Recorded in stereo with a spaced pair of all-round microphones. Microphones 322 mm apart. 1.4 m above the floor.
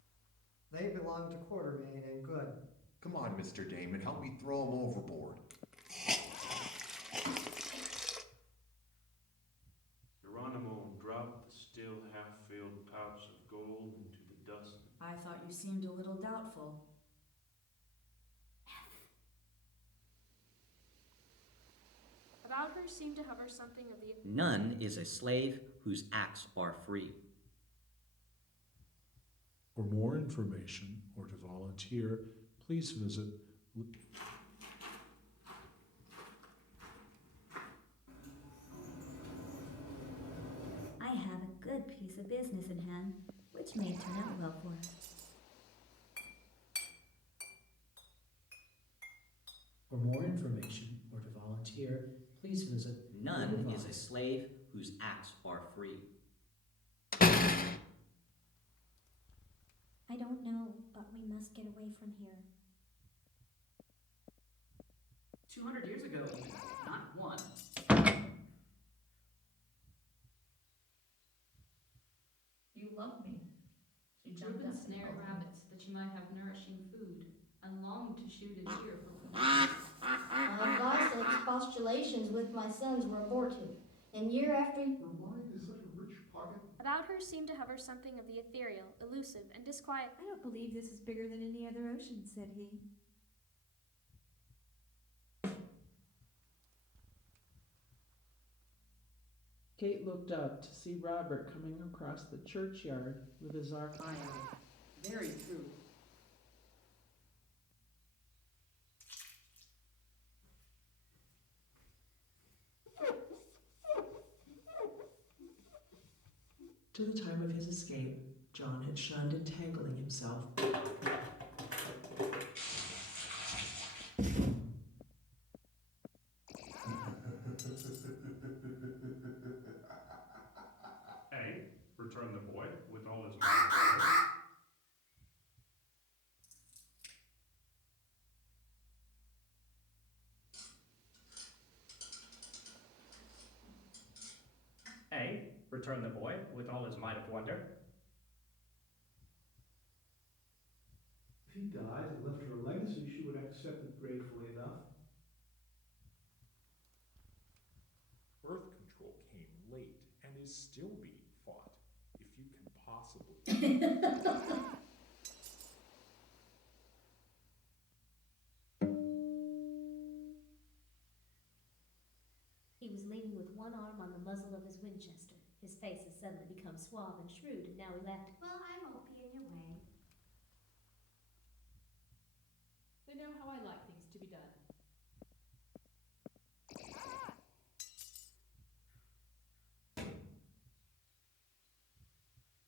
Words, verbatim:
They belong to Quartermain and Good. Come on, Mister Damon, help me throw them overboard. Geronimo dropped the still half-filled pouch of gold into the dust. I thought you seemed a little doubtful. About her seemed to hover something of the... None is a slave whose acts are free. For more information or to volunteer, please visit... I have a good piece of business in hand, which may turn out well for us. For more information or to volunteer, please visit... None is a slave whose acts are free. I don't know, but we must get away from here. Two hundred years ago, not one. You love me. She jumped up and snared rabbits that she might have nourishing food, and longed to shoot a deer for food. Unlawful expostulations with my sons were aborted, and year after... Her mind is like a rich pocket. About her seemed to hover something of the ethereal, elusive, and disquiet. I don't believe this is bigger than any other ocean, said he. Kate looked up to see Robert coming across the churchyard with his arm. Very true. To the time of his escape, John had shunned entangling himself. Hey, returned the boy with all his might. Hey, returned the boy with all his might of wonder. If he died and left her a legacy, she would accept it gratefully enough. Birth control came late and is still being fought, if you can possibly. He was leaning with one arm on the muzzle of his Winchester. His face had suddenly become suave and shrewd, and now he laughed. Well, I won't be in your way. They know how I like things to be done.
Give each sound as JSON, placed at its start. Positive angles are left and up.
{"t": 0.7, "sound": "a man speaking", "side_deg": 80, "distance_m": 1.8}
{"t": 3.0, "sound": "a man speaking", "side_deg": 30, "distance_m": 1.3}
{"t": 5.5, "sound": "a hiss", "side_deg": 0, "distance_m": 0.5}
{"t": 7.2, "sound": "a pop", "side_deg": -25, "distance_m": 3.0}
{"t": 10.2, "sound": "a man speaking", "side_deg": 85, "distance_m": 2.5}
{"t": 15.0, "sound": "a woman speaking", "side_deg": 55, "distance_m": 2.0}
{"t": 18.7, "sound": "whispering", "side_deg": 75, "distance_m": 1.7}
{"t": 22.4, "sound": "a woman speaking", "side_deg": -70, "distance_m": 0.7}
{"t": 24.2, "sound": "a man speaking", "side_deg": -40, "distance_m": 0.6}
{"t": 29.8, "sound": "a man speaking", "side_deg": 0, "distance_m": 0.8}
{"t": 33.9, "sound": "footsteps", "side_deg": 40, "distance_m": 1.8}
{"t": 38.1, "sound": "a sliding door", "side_deg": 75, "distance_m": 3.5}
{"t": 41.0, "sound": "a woman speaking", "side_deg": 40, "distance_m": 1.2}
{"t": 46.2, "sound": "a clink", "side_deg": 45, "distance_m": 2.0}
{"t": 49.9, "sound": "a man speaking", "side_deg": 70, "distance_m": 3.0}
{"t": 53.1, "sound": "a man speaking", "side_deg": 40, "distance_m": 1.5}
{"t": 57.1, "sound": "a door slam", "side_deg": 25, "distance_m": 0.6}
{"t": 60.1, "sound": "a woman speaking", "side_deg": -15, "distance_m": 1.2}
{"t": 65.5, "sound": "a man speaking", "side_deg": 80, "distance_m": 2.5}
{"t": 67.8, "sound": "a door slam", "side_deg": -5, "distance_m": 0.5}
{"t": 72.7, "sound": "a woman speaking", "side_deg": -10, "distance_m": 6.0}
{"t": 74.4, "sound": "a woman speaking", "side_deg": 50, "distance_m": 4.0}
{"t": 78.7, "sound": "a bird", "side_deg": -15, "distance_m": 0.7}
{"t": 80.5, "sound": "a woman speaking", "side_deg": -15, "distance_m": 4.0}
{"t": 85.0, "sound": "a man speaking", "side_deg": 35, "distance_m": 5.5}
{"t": 86.8, "sound": "a woman speaking", "side_deg": -80, "distance_m": 0.6}
{"t": 90.2, "sound": "a woman speaking", "side_deg": 5, "distance_m": 1.1}
{"t": 95.4, "sound": "a snare drum", "side_deg": -5, "distance_m": 1.0}
{"t": 99.8, "sound": "a woman speaking", "side_deg": 15, "distance_m": 0.7}
{"t": 104.0, "sound": "a man speaking", "side_deg": 0, "distance_m": 2.0}
{"t": 109.0, "sound": "a splash", "side_deg": 5, "distance_m": 1.3}
{"t": 110.4, "sound": "footsteps", "side_deg": 45, "distance_m": 4.0}
{"t": 112.9, "sound": "a squeak", "side_deg": 65, "distance_m": 0.5}
{"t": 116.9, "sound": "a woman speaking", "side_deg": 80, "distance_m": 3.0}
{"t": 120.6, "sound": "a rattle", "side_deg": -45, "distance_m": 1.7}
{"t": 122.5, "sound": "crumpling", "side_deg": -25, "distance_m": 5.5}
{"t": 124.2, "sound": "a thud", "side_deg": -25, "distance_m": 0.7}
{"t": 126.8, "sound": "laughter", "side_deg": -15, "distance_m": 4.0}
{"t": 131.3, "sound": "a man speaking", "side_deg": 55, "distance_m": 2.5}
{"t": 133.4, "sound": "an alarm", "side_deg": 25, "distance_m": 6.5}
{"t": 136.4, "sound": "scissors", "side_deg": 80, "distance_m": 5.5}
{"t": 140.5, "sound": "tapping", "side_deg": 30, "distance_m": 5.5}
{"t": 145.1, "sound": "a man speaking", "side_deg": 10, "distance_m": 2.5}
{"t": 151.5, "sound": "a man speaking", "side_deg": 55, "distance_m": 3.0}
{"t": 158.4, "sound": "a man speaking", "side_deg": 30, "distance_m": 1.2}
{"t": 163.4, "sound": "a giggle", "side_deg": -35, "distance_m": 3.0}
{"t": 168.8, "sound": "a guitar", "side_deg": 30, "distance_m": 0.6}
{"t": 172.8, "sound": "a woman speaking", "side_deg": 20, "distance_m": 1.5}
{"t": 178.4, "sound": "a woman speaking", "side_deg": 70, "distance_m": 4.0}
{"t": 183.1, "sound": "a woman speaking", "side_deg": 20, "distance_m": 1.5}
{"t": 190.0, "sound": "a thud", "side_deg": 0, "distance_m": 5.0}